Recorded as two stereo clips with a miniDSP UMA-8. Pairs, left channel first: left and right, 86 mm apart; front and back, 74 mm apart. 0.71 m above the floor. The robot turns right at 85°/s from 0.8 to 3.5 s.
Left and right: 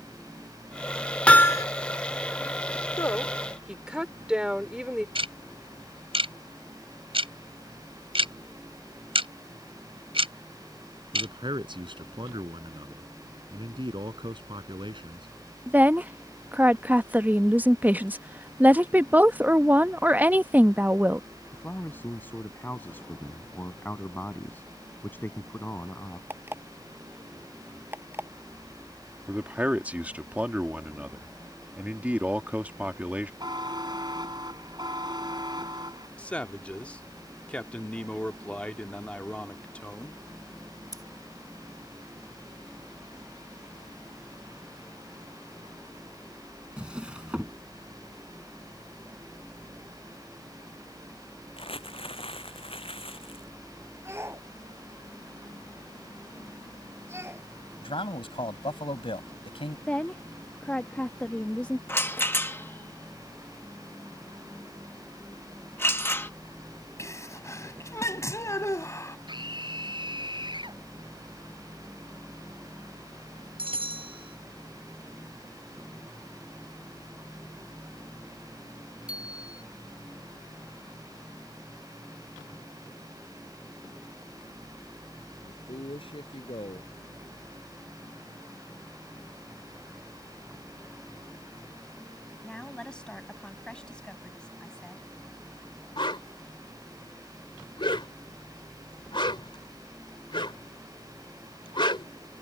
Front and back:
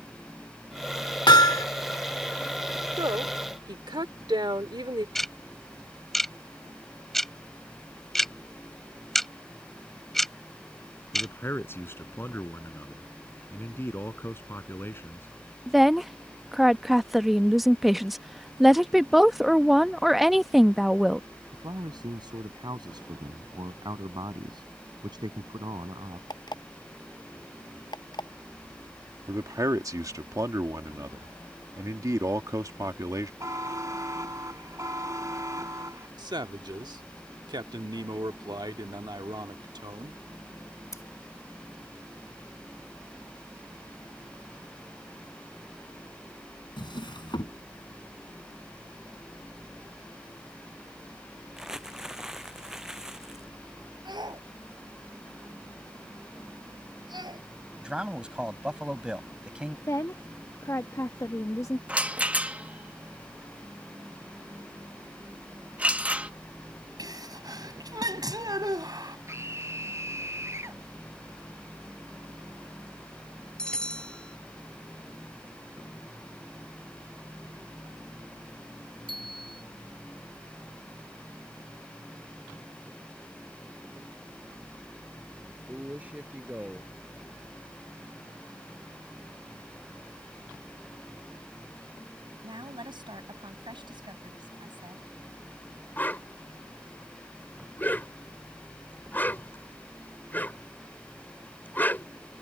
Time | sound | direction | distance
1.3 | hammering | 10° left | ?
3.0 | a woman speaking | 145° left | ?
5.2 | ticking | 85° right | ?
11.1 | a man speaking | 60° right | ?
15.7 | a woman speaking | 95° right | ?
21.5 | a man speaking | 160° left | ?
26.3 | an alarm clock | 25° right | ?
29.3 | a man speaking | 160° right | ?
33.4 | a buzzer | 130° right | ?
36.2 | a man speaking | 165° left | ?
40.9 | scissors | 45° right | ?
46.8 | a drawer | 10° right | ?
51.6 | crumpling | 100° left | ?
54.0 | a shout | 155° right | ?
57.8 | a man speaking | 105° left | ?
59.9 | a woman speaking | 20° left | ?
61.9 | a rattle | 125° left | ?
67.0 | a sneeze | 145° left | ?
69.3 | a scream | 125° right | ?
73.6 | a bell | 80° right | ?
79.1 | a bicycle bell | 170° right | ?
85.4 | a man speaking | 110° left | ?
92.4 | a woman speaking | 170° left | ?
96.0 | a whoosh | 65° left | ?